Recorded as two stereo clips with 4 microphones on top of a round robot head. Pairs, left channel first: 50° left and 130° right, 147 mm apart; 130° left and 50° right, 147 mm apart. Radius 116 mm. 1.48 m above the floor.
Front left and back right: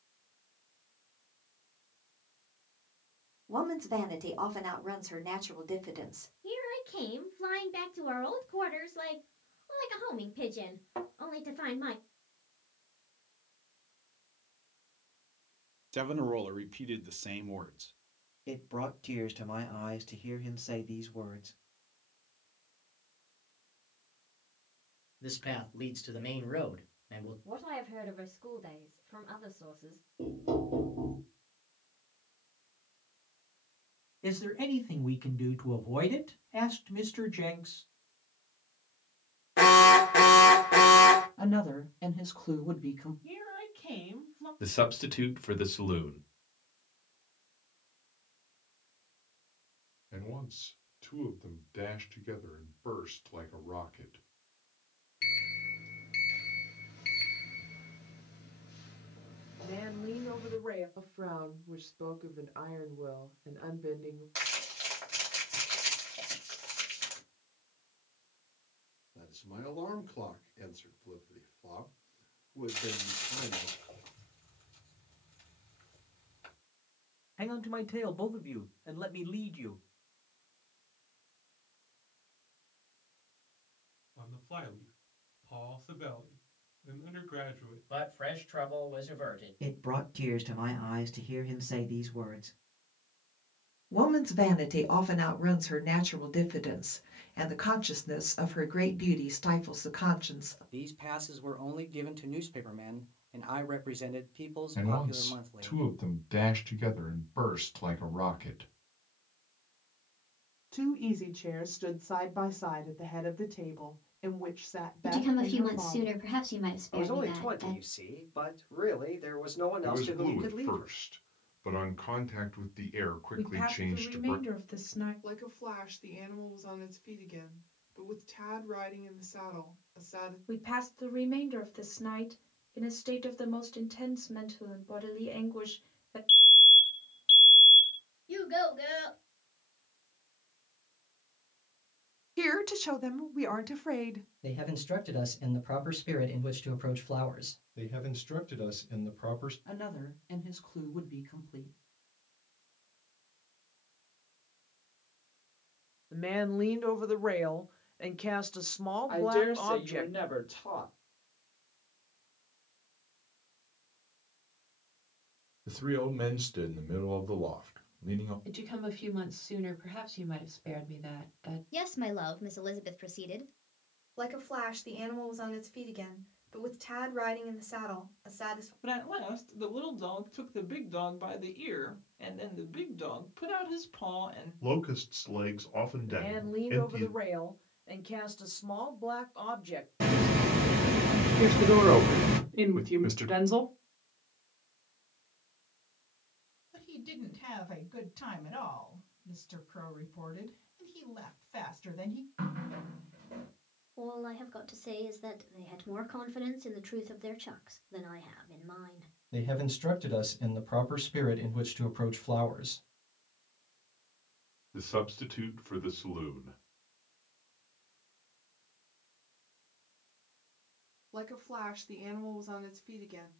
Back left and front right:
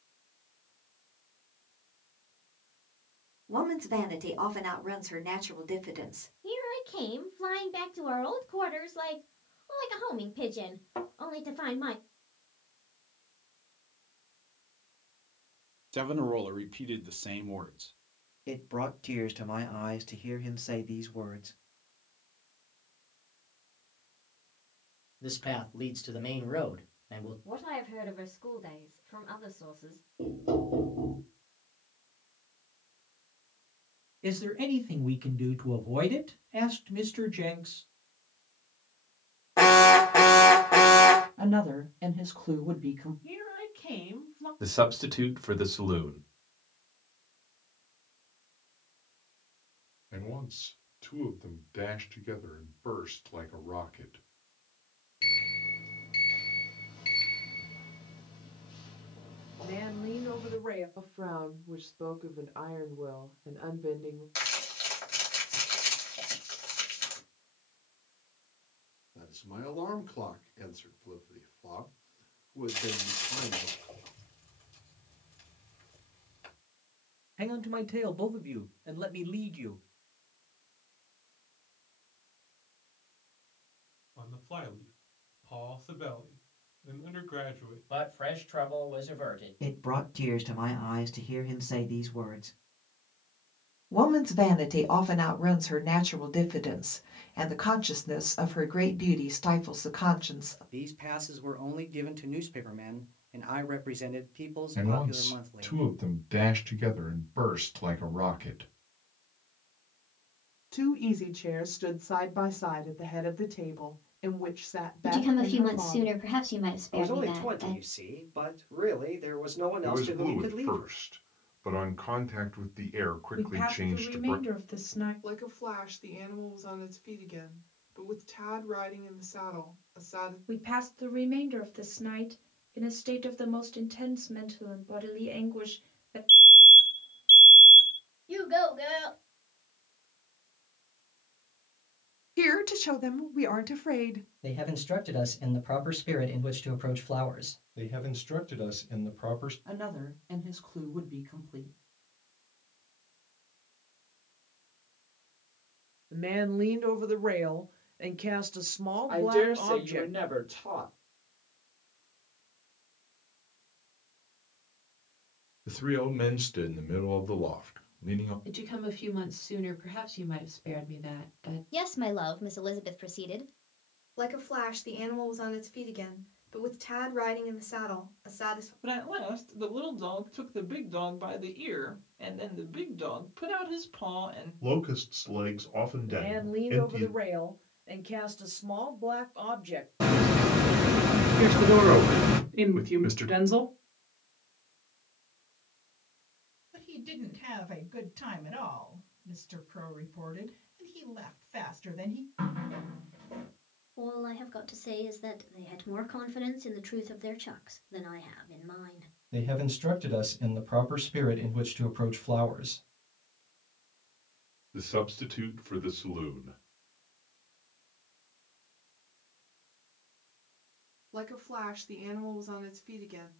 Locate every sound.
3.5 s a woman speaking: 65° right, 0.8 m
6.4 s a woman speaking: 75° left, 0.5 m
10.9 s a thud: 105° left, 1.2 m
15.9 s a man speaking: 95° right, 0.5 m
18.5 s a man speaking: 95° left, 0.8 m
25.2 s a man speaking: 65° left, 0.8 m
27.4 s a woman speaking: 175° left, 0.9 m
30.2 s knocking: 90° right, 0.9 m
34.2 s a man speaking: 25° right, 1.2 m
39.6 s an alarm: 60° left, 0.7 m
41.4 s a woman speaking: 10° right, 0.7 m
43.2 s a woman speaking: 105° left, 1.2 m
44.6 s a man speaking: 15° left, 0.7 m
50.1 s a man speaking: 95° left, 1.1 m
55.2 s a sliding door: 70° left, 0.6 m
59.6 s a woman speaking: 120° left, 1.0 m
61.0 s a woman speaking: 105° right, 0.5 m
64.3 s crumpling: 155° left, 1.3 m
69.2 s a man speaking: 95° left, 1.1 m
72.7 s a crack: 95° left, 1.7 m
77.4 s a man speaking: 25° right, 0.7 m
84.2 s a man speaking: 80° left, 1.2 m
87.9 s a man speaking: 80° left, 1.4 m
89.6 s a man speaking: 170° right, 0.8 m
93.9 s a woman speaking: 70° left, 0.7 m
100.7 s a man speaking: 80° right, 0.6 m
104.8 s a man speaking: 10° right, 1.4 m
110.7 s a woman speaking: 130° left, 0.7 m
115.0 s a woman speaking: 85° left, 0.9 m
116.9 s a man speaking: 5° right, 0.9 m
119.8 s a man speaking: 25° left, 0.8 m
123.4 s a woman speaking: 85° left, 1.3 m
125.2 s a woman speaking: 85° left, 1.2 m
130.5 s a woman speaking: 20° right, 1.1 m
136.3 s a fire alarm: 75° left, 0.9 m
138.3 s a child speaking: 30° left, 1.0 m
142.4 s a woman speaking: 140° left, 0.6 m
144.4 s a man speaking: 80° left, 1.3 m
147.8 s a man speaking: 80° left, 1.3 m
149.7 s a woman speaking: 20° left, 0.7 m
156.1 s a woman speaking: 35° right, 0.5 m
159.1 s a woman speaking: 5° right, 1.0 m
165.7 s a man speaking: 165° left, 0.7 m
168.4 s a woman speaking: 140° left, 1.1 m
171.7 s a woman speaking: 80° left, 0.6 m
174.2 s a woman speaking: 145° left, 1.2 m
178.8 s a woman speaking: straight ahead, 0.8 m
184.6 s a man speaking: 5° right, 1.3 m
186.1 s a woman speaking: 10° right, 0.7 m
190.0 s a hiss: 110° right, 0.8 m
191.4 s a woman speaking: 65° right, 0.8 m
196.7 s a woman speaking: 10° right, 1.4 m
202.4 s a running tap: 100° right, 0.7 m
204.0 s a woman speaking: 145° left, 0.8 m
209.3 s a man speaking: 10° right, 1.4 m
214.7 s a man speaking: 25° right, 1.2 m
221.1 s a woman speaking: 70° right, 0.7 m